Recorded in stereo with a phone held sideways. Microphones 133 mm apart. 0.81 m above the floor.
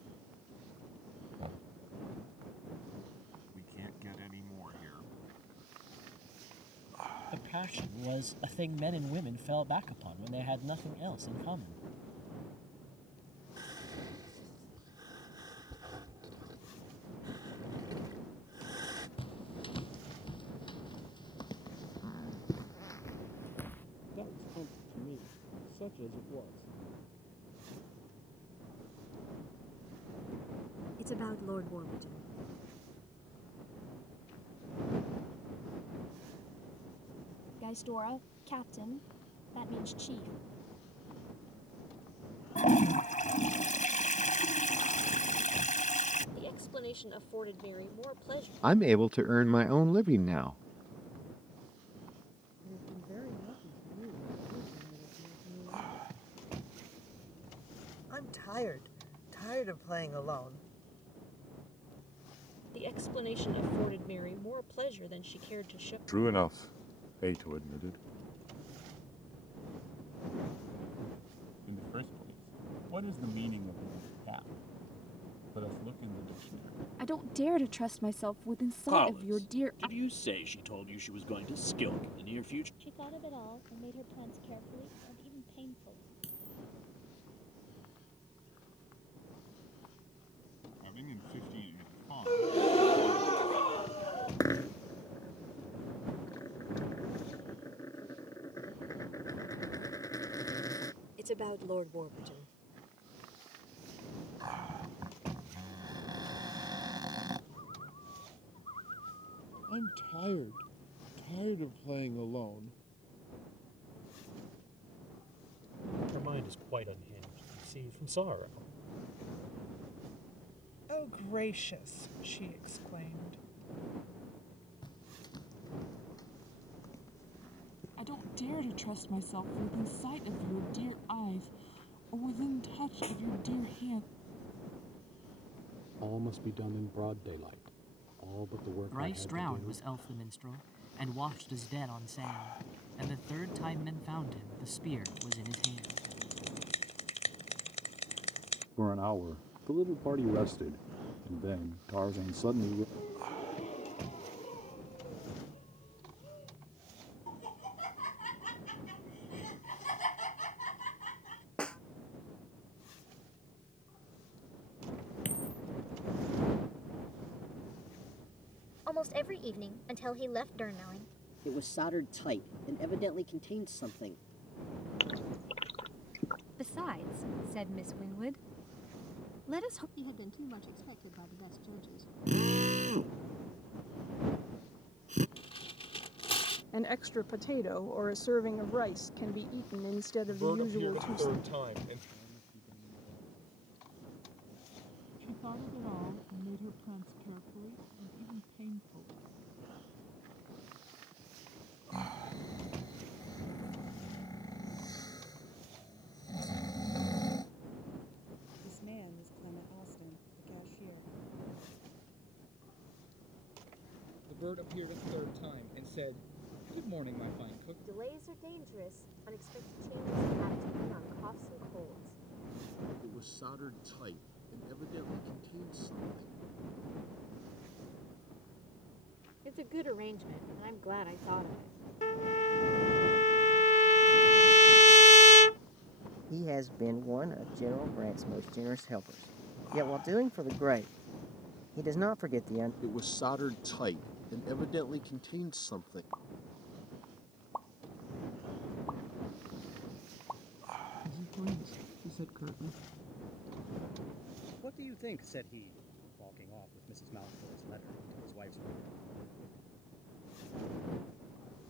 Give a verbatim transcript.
We can't get any more here. The passion was a thing men and women fell back upon when they had nothing else in common. That was comfort to me, such as it was. It's about Lord Warburton. Dora, Captain. That means Chief. The explanation afforded Mary more pleasure. I'm able to earn my own living now. You've been very lucky for you. I'm tired. Tired of playing alone. The explanation afforded Mary more pleasure than she cared to show. True enough. Ato admitted. In the first place, what is the meaning of the word cap? Let us look in the dictionary. I don't dare to trust myself within sight Collins, of your dear... Did you say she told you she was going to Skilk in the near future? She thought of it all and made her plans carefully and even painfully. Having in fifteen eighty-five... It's about Lord Warburton. I'm tired. Tired of playing alone. Her mind is quite unhinged, see, from sorrow. Oh, gracious, she exclaimed. I don't dare to trust myself within sight of your dear eyes, or within touch of your dear hand. All must be done in broad daylight. All but the work Thrice drowned was Elf the Minstrel, and washed as dead on sand. And the third time men found him, the spear was in his hand. For an hour, the little party rested, and then Tarzan suddenly... Almost every evening until he left Durnmelling. It was soldered tight and evidently contained something. Besides, said Miss Winwood, let us hope he had been too much expected by the best judges. An extra potato or a serving of rice can be eaten instead of the usual two third time. She thought of it all and made her plans carefully and even painfully. This man is Clement Alston, the cashier. The bird appeared a third time and said, "Good morning, my fine cook." Delays are dangerous. Unexpected changes have to be on coughs and colds. It was soldered tight and evidently contained something. It's a good arrangement, and I'm glad I thought of it. He has been one of General Grant's most generous helpers. Yet while doing for the great, he does not forget the un- It was soldered tight and evidently contained something. Missus Williams, she said curtly. What do you think, said he, walking off with Missus Mountford's letter to his wife's room.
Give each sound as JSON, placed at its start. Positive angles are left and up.
{"t": 1.4, "sound": "knocking", "side_deg": -55}
{"t": 3.5, "sound": "a man speaking", "side_deg": -20}
{"t": 7.3, "sound": "a man speaking", "side_deg": -85}
{"t": 13.6, "sound": "whispering", "side_deg": -30}
{"t": 19.2, "sound": "footsteps", "side_deg": 45}
{"t": 24.1, "sound": "a man speaking", "side_deg": 45}
{"t": 31.0, "sound": "a woman speaking", "side_deg": 20}
{"t": 37.6, "sound": "a woman speaking", "side_deg": 55}
{"t": 42.5, "sound": "a toilet flushing", "side_deg": 75}
{"t": 46.4, "sound": "a woman speaking", "side_deg": 45}
{"t": 48.6, "sound": "a man speaking", "side_deg": -10}
{"t": 52.6, "sound": "a woman speaking", "side_deg": -30}
{"t": 58.1, "sound": "a man speaking", "side_deg": 25}
{"t": 62.7, "sound": "a woman speaking", "side_deg": 65}
{"t": 66.1, "sound": "a man speaking", "side_deg": 30}
{"t": 71.7, "sound": "a man speaking", "side_deg": -50}
{"t": 77.0, "sound": "a woman speaking", "side_deg": 0}
{"t": 78.9, "sound": "a man speaking", "side_deg": 60}
{"t": 82.8, "sound": "a woman speaking", "side_deg": 50}
{"t": 86.2, "sound": "a dropped coin", "side_deg": 50}
{"t": 90.8, "sound": "a man speaking", "side_deg": 65}
{"t": 92.2, "sound": "a gasp", "side_deg": 55}
{"t": 94.4, "sound": "a dropped coin", "side_deg": 25}
{"t": 101.2, "sound": "a woman speaking", "side_deg": -80}
{"t": 104.4, "sound": "a cupboard door", "side_deg": -30}
{"t": 107.5, "sound": "a bird", "side_deg": 50}
{"t": 109.7, "sound": "a man speaking", "side_deg": 45}
{"t": 116.1, "sound": "a man speaking", "side_deg": -70}
{"t": 120.9, "sound": "a woman speaking", "side_deg": 85}
{"t": 124.8, "sound": "footsteps", "side_deg": 35}
{"t": 128.0, "sound": "a woman speaking", "side_deg": 55}
{"t": 133.0, "sound": "a snare drum", "side_deg": 50}
{"t": 136.0, "sound": "a man speaking", "side_deg": -55}
{"t": 138.9, "sound": "a man speaking", "side_deg": 5}
{"t": 145.1, "sound": "a finger snap", "side_deg": 60}
{"t": 148.8, "sound": "a man speaking", "side_deg": -30}
{"t": 152.9, "sound": "a gasp", "side_deg": 60}
{"t": 157.3, "sound": "laughter", "side_deg": 85}
{"t": 161.6, "sound": "a snare drum", "side_deg": 10}
{"t": 165.2, "sound": "a dropped coin", "side_deg": 75}
{"t": 168.9, "sound": "a woman speaking", "side_deg": 5}
{"t": 171.4, "sound": "a man speaking", "side_deg": 65}
{"t": 175.0, "sound": "a gasp", "side_deg": 50}
{"t": 176.6, "sound": "a woman speaking", "side_deg": -5}
{"t": 180.0, "sound": "a woman speaking", "side_deg": 35}
{"t": 182.3, "sound": "a drill", "side_deg": -70}
{"t": 185.4, "sound": "tearing paper", "side_deg": 45}
{"t": 186.7, "sound": "a woman speaking", "side_deg": 30}
{"t": 190.3, "sound": "a man speaking", "side_deg": -65}
{"t": 192.1, "sound": "a man speaking", "side_deg": 45}
{"t": 195.2, "sound": "a woman speaking", "side_deg": -50}
{"t": 201.9, "sound": "snoring", "side_deg": 30}
{"t": 208.6, "sound": "a woman speaking", "side_deg": 45}
{"t": 214.3, "sound": "a man speaking", "side_deg": -55}
{"t": 217.8, "sound": "a woman speaking", "side_deg": -20}
{"t": 223.0, "sound": "a man speaking", "side_deg": -35}
{"t": 229.4, "sound": "a woman speaking", "side_deg": -75}
{"t": 232.0, "sound": "a trumpet", "side_deg": 65}
{"t": 236.3, "sound": "a man speaking", "side_deg": -25}
{"t": 242.8, "sound": "a man speaking", "side_deg": 35}
{"t": 246.1, "sound": "a pop", "side_deg": 15}
{"t": 251.0, "sound": "a woman speaking", "side_deg": -40}
{"t": 254.6, "sound": "a man speaking", "side_deg": 25}